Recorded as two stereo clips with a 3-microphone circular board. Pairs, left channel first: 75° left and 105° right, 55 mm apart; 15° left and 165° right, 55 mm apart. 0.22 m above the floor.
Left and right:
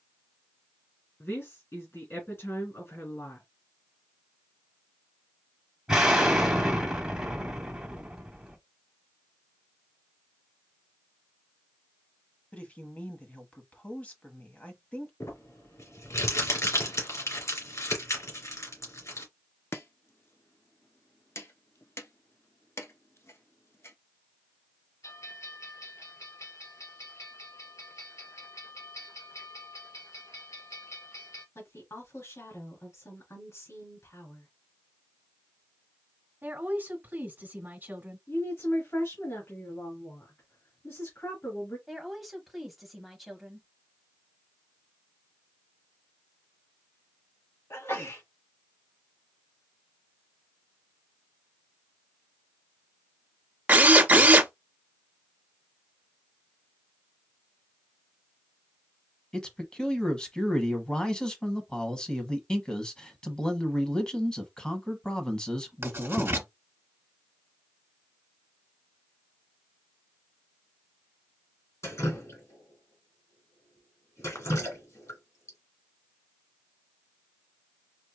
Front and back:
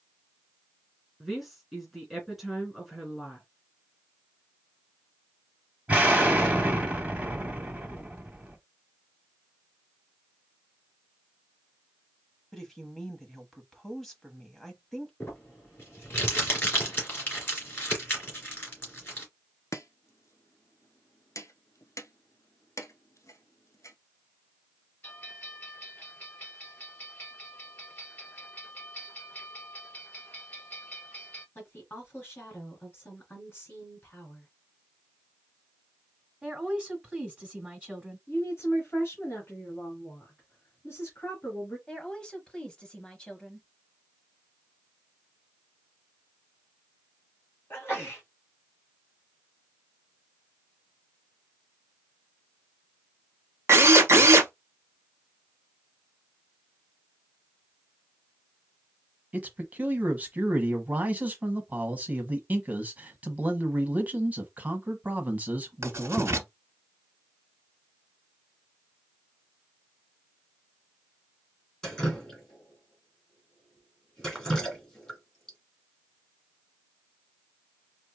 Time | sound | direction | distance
1.2 | a woman speaking | 100° left | 2 m
5.9 | an explosion | 160° right | 1.6 m
12.5 | a woman speaking | 90° left | 1.1 m
15.2 | crumpling | 65° left | 3 m
19.7 | chopping | 35° left | 0.7 m
25.0 | a bell | 70° left | 2.5 m
31.6 | a woman speaking | 55° left | 2.5 m
36.4 | a woman speaking | 110° right | 1.8 m
38.3 | a woman speaking | 50° left | 2 m
41.9 | a woman speaking | 20° right | 1.0 m
47.7 | a sneeze | 55° left | 3 m
53.7 | a drill | 155° right | 1.1 m
59.3 | a man speaking | 145° left | 1.3 m
65.8 | writing | 140° right | 1.3 m
71.8 | dripping | 90° left | 2.5 m